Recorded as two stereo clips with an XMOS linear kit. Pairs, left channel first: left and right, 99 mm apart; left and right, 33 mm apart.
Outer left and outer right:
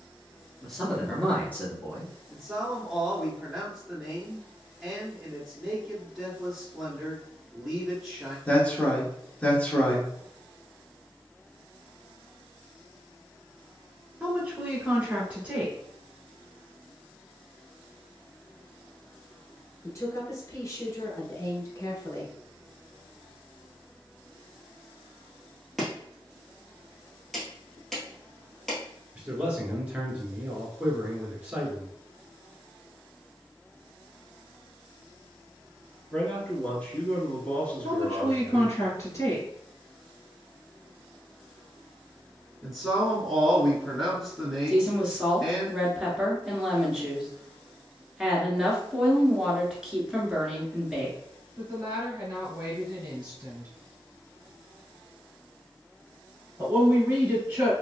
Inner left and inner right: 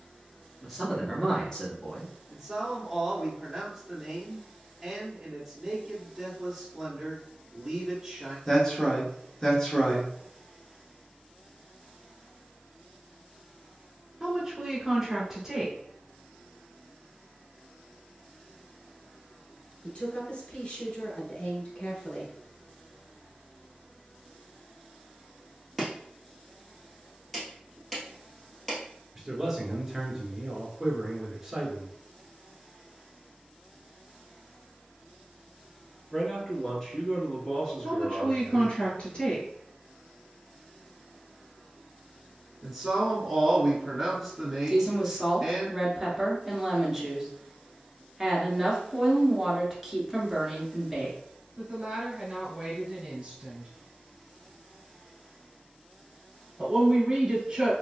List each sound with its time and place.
0.6 s a man speaking: centre (ahead or behind), 1.7 m; by 2.1 s 30° left (ahead or behind), 1.6 m
2.3 s a man speaking: 5° right (ahead or behind), 1.5 m
8.5 s a man speaking: 15° left (ahead or behind), 1.2 m
14.2 s a woman speaking: 15° right (ahead or behind), 1.3 m
19.8 s a woman speaking: 35° left (ahead or behind), 1.2 m
25.8 s chopping: centre (ahead or behind), 1.4 m
29.1 s a man speaking: 15° right (ahead or behind), 1.2 m
36.1 s a man speaking: 15° left (ahead or behind), 1.4 m
37.8 s a woman speaking: 30° left (ahead or behind), 1.9 m
42.6 s a man speaking: centre (ahead or behind), 1.3 m
44.7 s a woman speaking: 10° right (ahead or behind), 1.2 m
51.6 s a woman speaking: 25° right (ahead or behind), 1.5 m
56.6 s a woman speaking: 25° right (ahead or behind), 1.5 m